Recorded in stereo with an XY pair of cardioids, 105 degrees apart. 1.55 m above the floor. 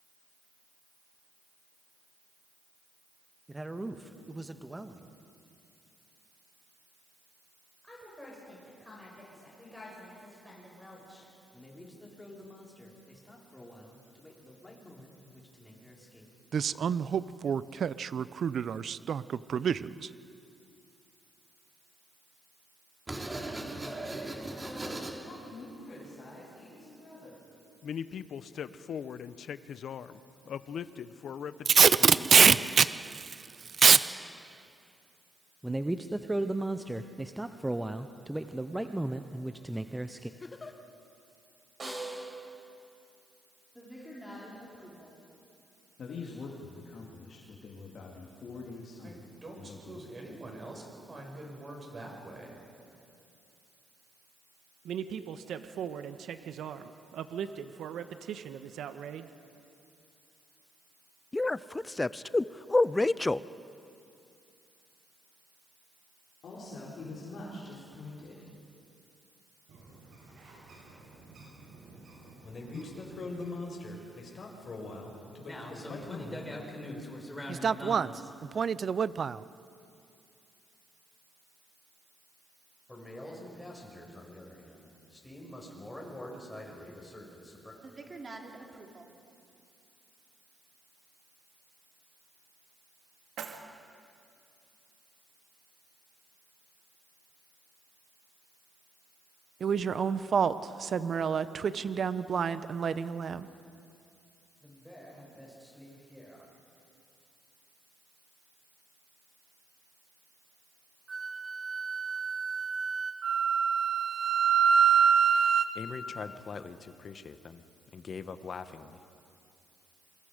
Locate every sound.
3.5 s a man speaking: 10° right, 1.4 m
7.8 s a woman speaking: 5° left, 6 m
11.5 s a man speaking: 15° left, 5 m
16.5 s a man speaking: 45° right, 0.6 m
23.1 s writing: 15° right, 3 m
25.2 s a woman speaking: 45° left, 8.5 m
27.8 s a man speaking: 60° left, 0.8 m
31.6 s tape being pulled: 35° right, 0.6 m
35.6 s a man speaking: 5° right, 0.8 m
40.4 s a giggle: 30° left, 1.6 m
41.8 s a snare drum: 25° right, 7.5 m
43.8 s a woman speaking: 5° left, 5 m
46.0 s a man speaking: 55° left, 3 m
49.0 s a man speaking: 25° right, 6 m
54.9 s a man speaking: 70° right, 1.1 m
61.3 s a man speaking: 20° left, 0.5 m
66.4 s a woman speaking: 60° left, 4.5 m
69.7 s a bird: 60° right, 10 m
72.4 s a man speaking: 45° left, 6 m
75.5 s a man speaking: 15° left, 5 m
77.5 s a man speaking: 40° right, 0.6 m
82.9 s a man speaking: 15° left, 6 m
87.8 s a woman speaking: 25° right, 3 m
93.4 s keys jangling: 70° right, 2.0 m
99.6 s a woman speaking: 40° right, 0.9 m
104.6 s a man speaking: 5° left, 8 m
111.1 s a flute: 25° right, 1.0 m
113.2 s a flute: 45° right, 1.0 m
115.8 s a man speaking: 45° left, 1.1 m